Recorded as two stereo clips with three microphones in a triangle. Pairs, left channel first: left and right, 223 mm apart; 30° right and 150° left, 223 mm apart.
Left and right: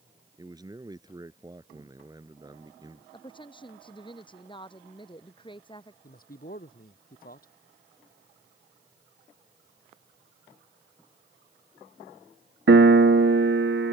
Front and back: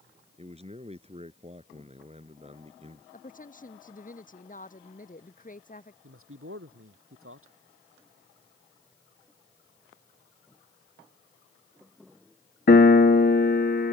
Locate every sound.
0.4 s a man speaking: 155° right
3.1 s a woman speaking: 20° left
6.0 s a man speaking: 135° left
12.7 s a piano: 70° right